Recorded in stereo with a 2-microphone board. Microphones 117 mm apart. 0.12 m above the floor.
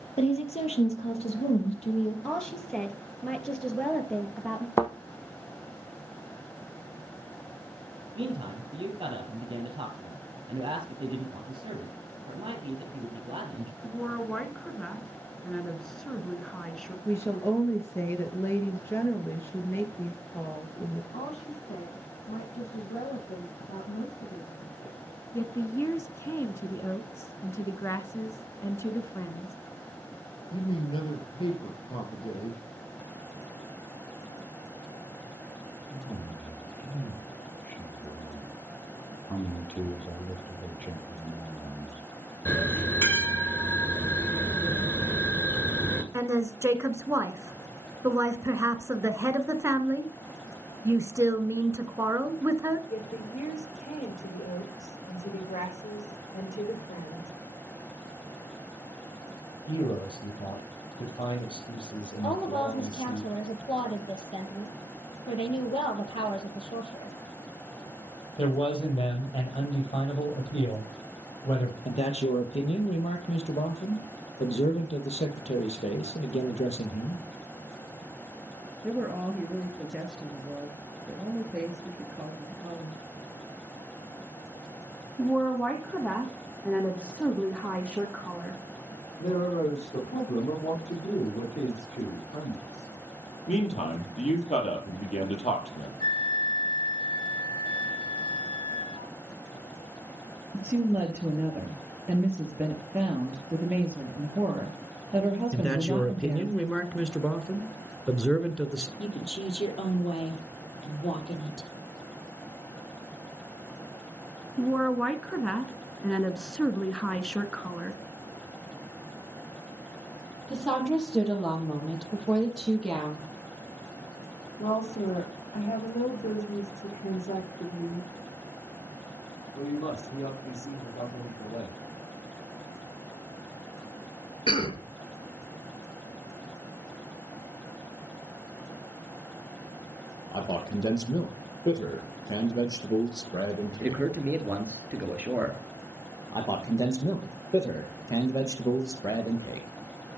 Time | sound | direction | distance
0.2 | a woman speaking | 60° left (ahead or behind) | 3 m
2.2 | a woman speaking | 5° left (ahead or behind) | 3 m
4.8 | a thud | 20° left (ahead or behind) | 1.4 m
8.2 | a man speaking | 45° right (ahead or behind) | 3 m
13.8 | a woman speaking | 5° left (ahead or behind) | 1.7 m
17.1 | a woman speaking | 20° left (ahead or behind) | 2.5 m
21.1 | a woman speaking | 70° left (ahead or behind) | 8 m
25.3 | a woman speaking | 25° left (ahead or behind) | 1.3 m
30.5 | a man speaking | 45° left (ahead or behind) | 2.5 m
35.9 | a man speaking | 15° left (ahead or behind) | 3 m
42.5 | a bell | 15° left (ahead or behind) | 1.6 m
46.1 | a woman speaking | 25° right (ahead or behind) | 1.2 m
52.9 | a woman speaking | 80° left | 6.5 m
59.7 | a man speaking | 40° left (ahead or behind) | 4 m
62.2 | a woman speaking | 45° left (ahead or behind) | 4 m
68.4 | a man speaking | 50° left (ahead or behind) | 5.5 m
71.8 | a man speaking | 65° left (ahead or behind) | 3 m
78.8 | a woman speaking | 5° right (ahead or behind) | 2 m
85.2 | a woman speaking | 10° left (ahead or behind) | 5 m
89.2 | a man speaking | 65° left (ahead or behind) | 7 m
93.5 | a man speaking | 65° left (ahead or behind) | 4.5 m
96.0 | a flute | 45° left (ahead or behind) | 1.0 m
100.5 | a woman speaking | 15° right (ahead or behind) | 2.5 m
105.5 | a man speaking | 5° left (ahead or behind) | 1.4 m
109.0 | a woman speaking | 60° left (ahead or behind) | 3.5 m
114.6 | a woman speaking | 5° left (ahead or behind) | 1.3 m
120.5 | a woman speaking | 5° left (ahead or behind) | 4 m
124.6 | a woman speaking | 70° left (ahead or behind) | 5.5 m
129.6 | a man speaking | 65° left (ahead or behind) | 6 m
134.5 | a cough | 50° left (ahead or behind) | 2.5 m
140.3 | a man speaking | 35° left (ahead or behind) | 3.5 m
143.8 | a man speaking | 15° right (ahead or behind) | 2.5 m
146.3 | a man speaking | 25° left (ahead or behind) | 3 m